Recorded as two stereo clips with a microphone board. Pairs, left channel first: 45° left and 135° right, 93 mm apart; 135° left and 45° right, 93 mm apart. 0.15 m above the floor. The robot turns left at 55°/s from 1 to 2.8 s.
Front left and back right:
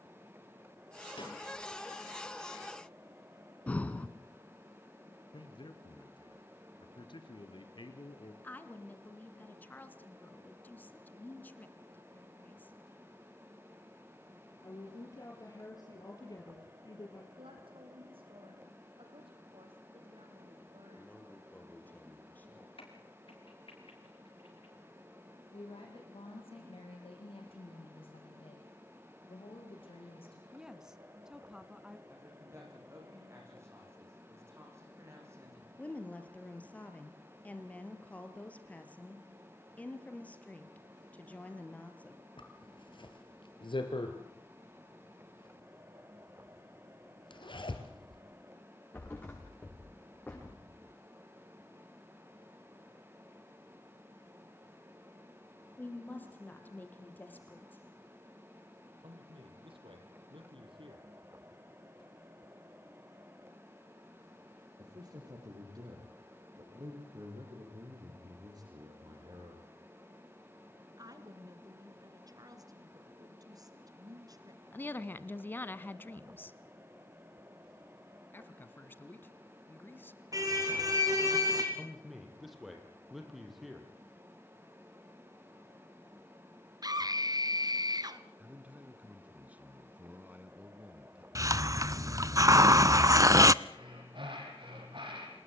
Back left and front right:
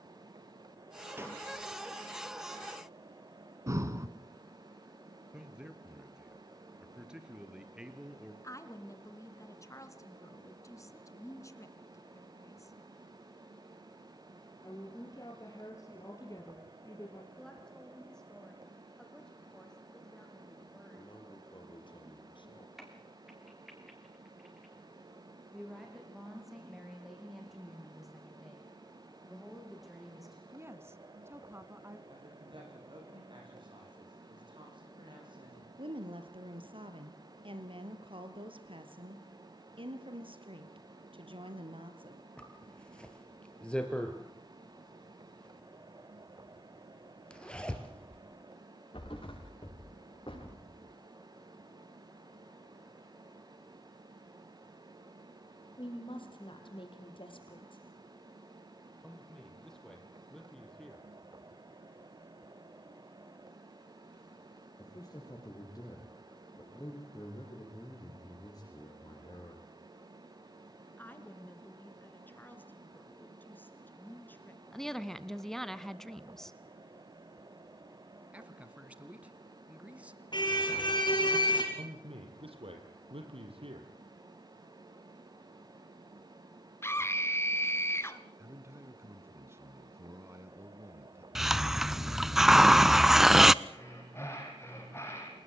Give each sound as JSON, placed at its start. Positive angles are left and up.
{"t": 1.2, "sound": "a pop", "azimuth_deg": 25, "distance_m": 4.0}
{"t": 3.7, "sound": "breathing", "azimuth_deg": -20, "distance_m": 1.5}
{"t": 5.3, "sound": "a man speaking", "azimuth_deg": 35, "distance_m": 3.0}
{"t": 8.4, "sound": "a woman speaking", "azimuth_deg": 105, "distance_m": 2.0}
{"t": 14.6, "sound": "a woman speaking", "azimuth_deg": 85, "distance_m": 3.5}
{"t": 17.3, "sound": "a woman speaking", "azimuth_deg": -140, "distance_m": 6.5}
{"t": 21.0, "sound": "a man speaking", "azimuth_deg": 115, "distance_m": 4.5}
{"t": 22.8, "sound": "a crack", "azimuth_deg": 45, "distance_m": 7.0}
{"t": 25.5, "sound": "a woman speaking", "azimuth_deg": 45, "distance_m": 8.0}
{"t": 30.5, "sound": "a woman speaking", "azimuth_deg": -60, "distance_m": 1.4}
{"t": 32.1, "sound": "a woman speaking", "azimuth_deg": -75, "distance_m": 10.0}
{"t": 35.8, "sound": "a woman speaking", "azimuth_deg": -30, "distance_m": 3.0}
{"t": 42.4, "sound": "a zipper", "azimuth_deg": 60, "distance_m": 3.0}
{"t": 48.9, "sound": "a thud", "azimuth_deg": 115, "distance_m": 7.5}
{"t": 55.8, "sound": "a woman speaking", "azimuth_deg": 115, "distance_m": 4.5}
{"t": 59.0, "sound": "a man speaking", "azimuth_deg": -140, "distance_m": 4.5}
{"t": 64.8, "sound": "a man speaking", "azimuth_deg": -175, "distance_m": 5.0}
{"t": 71.0, "sound": "a woman speaking", "azimuth_deg": -160, "distance_m": 2.5}
{"t": 74.7, "sound": "a woman speaking", "azimuth_deg": 60, "distance_m": 1.0}
{"t": 78.3, "sound": "a man speaking", "azimuth_deg": 15, "distance_m": 1.5}
{"t": 80.3, "sound": "a car horn", "azimuth_deg": 175, "distance_m": 5.0}
{"t": 81.7, "sound": "a man speaking", "azimuth_deg": -50, "distance_m": 4.5}
{"t": 86.8, "sound": "a scream", "azimuth_deg": -165, "distance_m": 1.8}
{"t": 88.4, "sound": "a man speaking", "azimuth_deg": -80, "distance_m": 1.5}
{"t": 91.3, "sound": "a hiss", "azimuth_deg": -130, "distance_m": 0.5}
{"t": 93.6, "sound": "breathing", "azimuth_deg": -160, "distance_m": 6.0}